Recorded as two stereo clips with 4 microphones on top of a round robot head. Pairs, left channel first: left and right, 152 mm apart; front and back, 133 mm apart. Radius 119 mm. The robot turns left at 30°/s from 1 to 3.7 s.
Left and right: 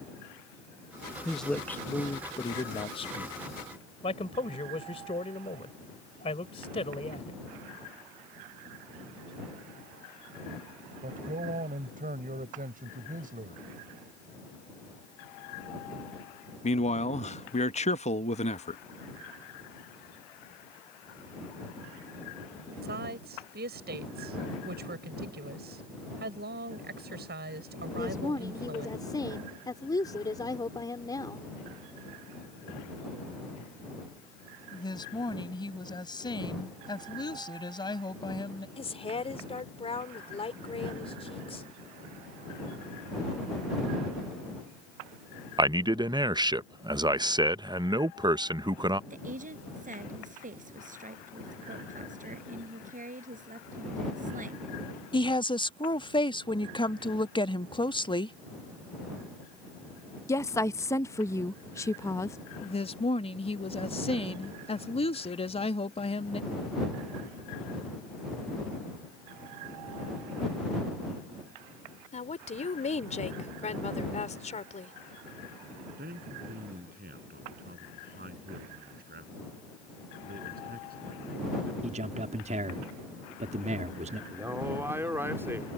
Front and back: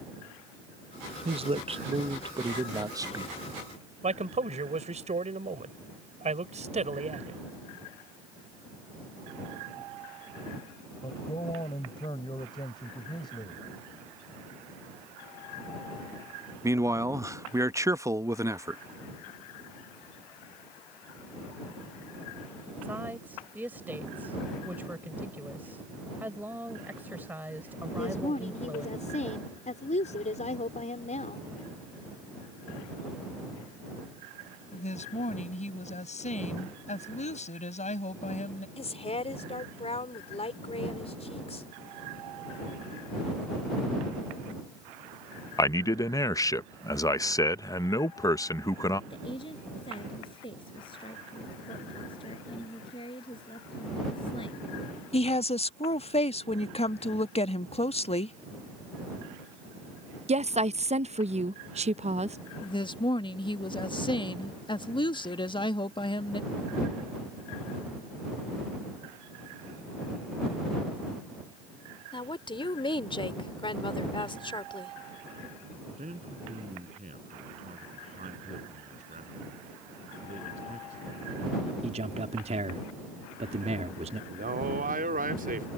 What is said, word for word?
His lips moved, but he did not speak. My composure was restored in a moment. I looked steadily at him. But go on and turn your attention to Grizzly. Meanwhile, we are cheerful with an effort. Besides, the estates, which were contiguous, had long exercised a rival. This morning he was as sane, as lucid as I hope I am now. This morning he was as sane, as lucid as I hope I am now. His head is dark brown with light gray on his cheeks. I needed an airship, as I said, and no person who could not. The agent said his face was striped with protester, and he carried his left arm in a sling. He has a squirrel face when you come to look at him closely. Yes, I sent for you, she paused. This morning he was as sane, as lucid as I hope I am now. Now what do you mean, Jake? Grandmother asked sharply. Jake had been in camp on the top of a high hill near his grandmother. He jumped up in terror, but the mare was not. No, I arrived safely.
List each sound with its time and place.
1.2 s a man speaking: straight behind; by 3.4 s 115° left
4.0 s a man speaking: 150° left
11.0 s a man speaking: 65° right
16.6 s a man speaking: 120° left
22.8 s a woman speaking: 100° right
27.9 s a woman speaking: 25° left
34.7 s a woman speaking: 30° left
38.8 s a woman speaking: 40° left
45.6 s a man speaking: 45° right
49.1 s a woman speaking: 60° right
55.1 s a woman speaking: 35° left
60.3 s a woman speaking: 160° left
62.6 s a woman speaking: 45° left
72.1 s a woman speaking: 50° left
76.0 s a man speaking: 130° right
81.8 s a man speaking: 135° right
84.3 s a man speaking: 170° right